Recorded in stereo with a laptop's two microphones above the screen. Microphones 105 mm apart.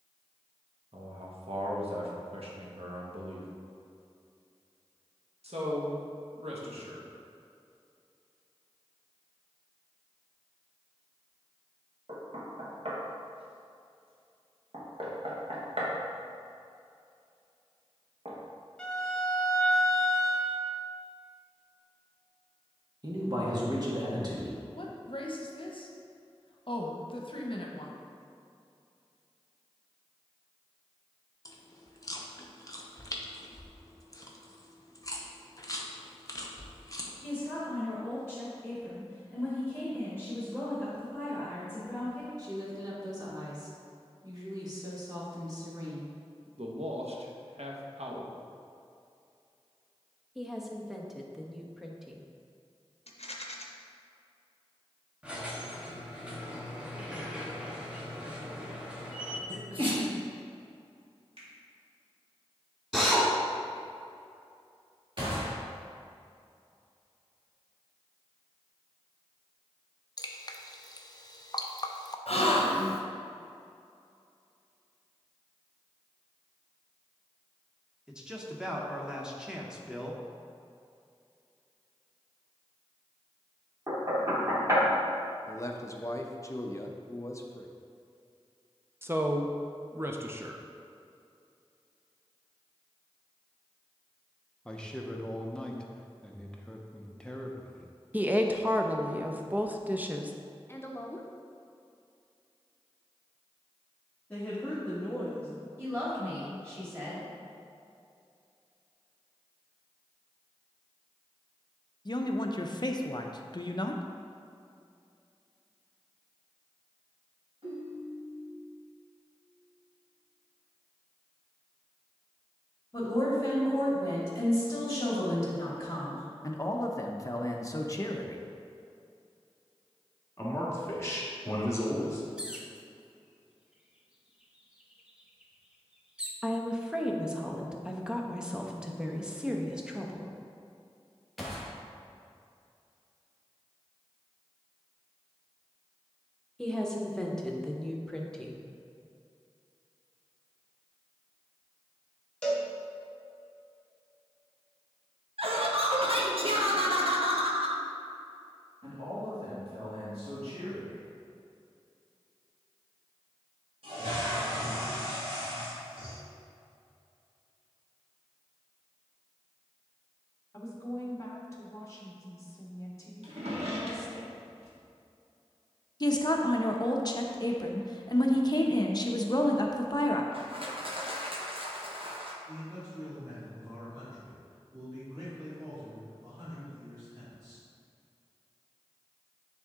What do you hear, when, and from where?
0.9 s a man speaking: 70° right (ahead or behind), 1.2 m
5.4 s a man speaking: 75° right (ahead or behind), 1.4 m
12.1 s knocking: 65° right (ahead or behind), 1.0 m
18.8 s a violin: 5° left (ahead or behind), 0.9 m
23.0 s a man speaking: 40° right (ahead or behind), 1.8 m
24.7 s a woman speaking: 55° left (ahead or behind), 0.7 m
31.4 s chewing: 35° left (ahead or behind), 0.7 m
37.2 s a woman speaking: 15° right (ahead or behind), 1.2 m
42.4 s a woman speaking: 40° right (ahead or behind), 2 m
46.6 s a man speaking: 80° right, 0.9 m
50.4 s a woman speaking: 5° right (ahead or behind), 1.0 m
53.1 s a rattle: 80° left, 0.7 m
55.2 s a squeak: 10° right (ahead or behind), 1.2 m
59.5 s a sneeze: 55° right (ahead or behind), 1.6 m
61.4 s a finger snap: 65° right (ahead or behind), 2 m
62.9 s a drill: 5° right (ahead or behind), 1.5 m
65.2 s a gunshot: 50° right (ahead or behind), 1.8 m
70.2 s dripping: 40° left (ahead or behind), 0.5 m
72.3 s a gasp: 70° left (ahead or behind), 0.7 m
78.1 s a man speaking: 5° right (ahead or behind), 0.6 m
83.9 s knocking: 30° right (ahead or behind), 2 m
85.5 s a man speaking: 30° left (ahead or behind), 0.7 m
89.0 s a man speaking: 25° right (ahead or behind), 0.6 m
94.7 s a man speaking: 10° left (ahead or behind), 0.8 m
98.1 s a woman speaking: 15° right (ahead or behind), 0.7 m
100.7 s a woman speaking: 25° left (ahead or behind), 0.6 m
104.3 s a woman speaking: 10° left (ahead or behind), 1.8 m
105.8 s a woman speaking: 25° right (ahead or behind), 2.0 m
112.0 s a man speaking: 40° left (ahead or behind), 0.6 m
117.6 s a ringtone: 65° right (ahead or behind), 2.5 m
122.9 s a woman speaking: 35° left (ahead or behind), 2.5 m
126.4 s a man speaking: 30° left (ahead or behind), 0.7 m
130.4 s a man speaking: 25° left (ahead or behind), 1.6 m
132.4 s a bird: 10° right (ahead or behind), 0.8 m
136.4 s a woman speaking: 10° right (ahead or behind), 0.9 m
141.4 s a gunshot: centre (ahead or behind), 1.5 m
146.6 s a woman speaking: 5° left (ahead or behind), 0.6 m
152.4 s a cowbell: 10° left (ahead or behind), 1.4 m
155.4 s laughter: 65° right (ahead or behind), 1.1 m
158.8 s a man speaking: 70° right (ahead or behind), 2 m
163.8 s a toilet flushing: 60° right (ahead or behind), 1.9 m
170.5 s a woman speaking: 30° left (ahead or behind), 1.5 m
173.2 s a drawer: 80° right, 1.2 m
176.0 s a woman speaking: 40° left (ahead or behind), 0.8 m
180.3 s crushing: 60° right (ahead or behind), 0.8 m
182.5 s a man speaking: 35° right (ahead or behind), 2.0 m